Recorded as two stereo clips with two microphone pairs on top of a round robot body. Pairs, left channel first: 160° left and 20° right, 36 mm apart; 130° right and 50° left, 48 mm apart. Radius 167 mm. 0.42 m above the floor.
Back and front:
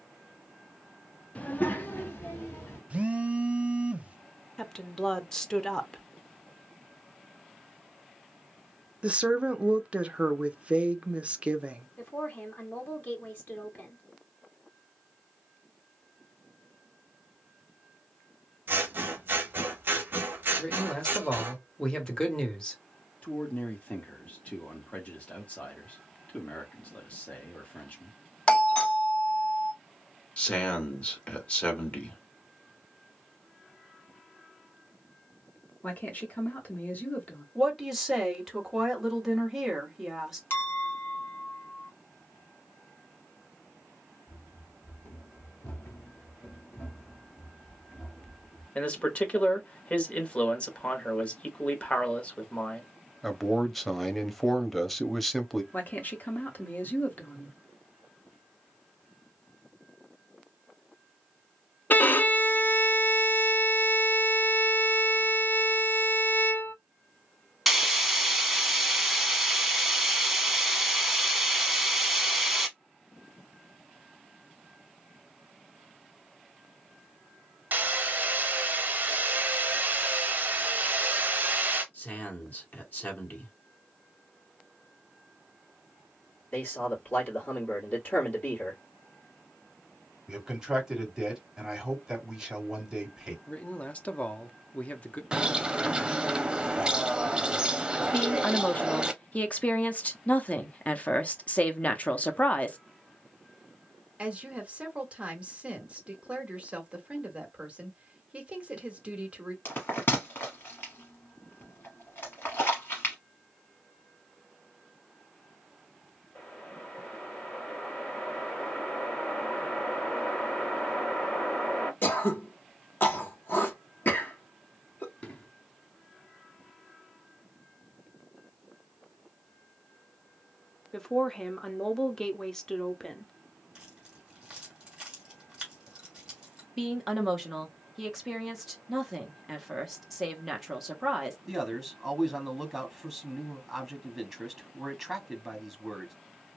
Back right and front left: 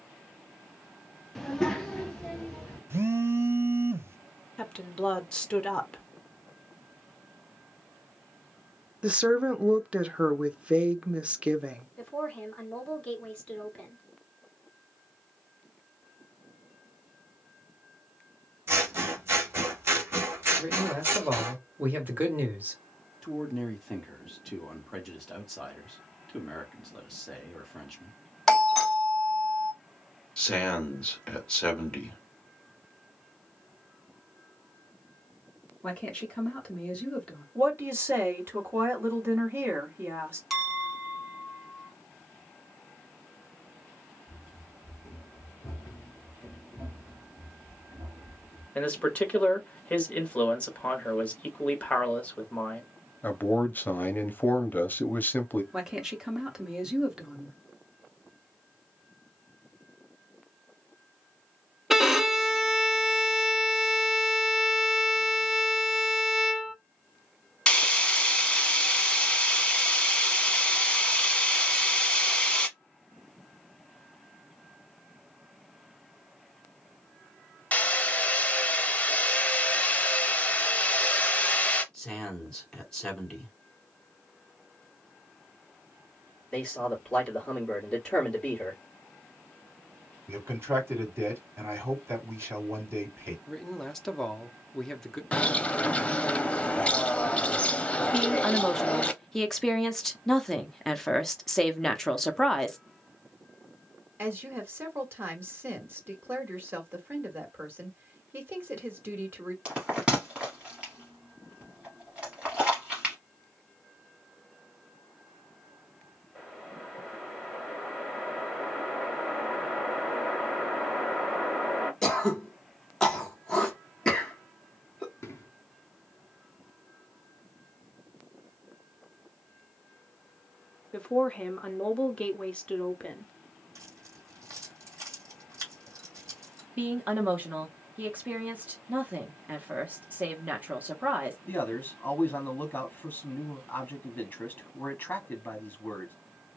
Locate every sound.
1.4 s a child speaking: 160° left, 0.7 m
2.9 s a phone buzzing: 25° left, 0.6 m
4.6 s a woman speaking: 150° right, 0.9 m
9.0 s a woman speaking: 5° right, 0.9 m
12.0 s a woman speaking: 170° left, 1.7 m
18.7 s scissors: 15° left, 0.8 m
20.6 s a man speaking: 95° left, 1.3 m
23.2 s a man speaking: 155° left, 1.2 m
28.5 s a doorbell: 175° left, 1.3 m
30.4 s a man speaking: 175° left, 1.7 m
35.8 s a woman speaking: 175° left, 1.7 m
37.5 s a woman speaking: 60° left, 1.7 m
40.5 s a clink: 140° left, 1.2 m
44.3 s running footsteps: 165° right, 1.3 m; by 48.6 s 55° left, 1.2 m
48.8 s a man speaking: 170° right, 1.4 m
53.2 s a man speaking: 115° right, 0.9 m
55.7 s a woman speaking: 130° left, 1.1 m
61.9 s a violin: 135° left, 0.5 m
67.7 s frying: 100° right, 1.4 m
77.7 s hammering: 65° right, 0.5 m
81.9 s a man speaking: 160° left, 2 m
86.5 s a man speaking: 160° left, 1.7 m
90.3 s a man speaking: 45° left, 1.9 m
93.5 s a man speaking: 165° left, 0.8 m
95.3 s a bird: 75° right, 0.8 m
98.1 s a woman speaking: 160° left, 0.8 m
104.2 s a woman speaking: 25° left, 1.5 m
109.7 s a bell: 120° left, 0.8 m
116.3 s a whoosh: 140° left, 1.8 m
122.0 s throat clearing: 160° left, 1.2 m
125.2 s an explosion: 150° right, 1.4 m
130.9 s a woman speaking: 135° right, 0.7 m
133.8 s keys jangling: 50° left, 1.4 m
136.8 s a woman speaking: 65° left, 1.0 m
141.5 s a man speaking: 110° right, 1.1 m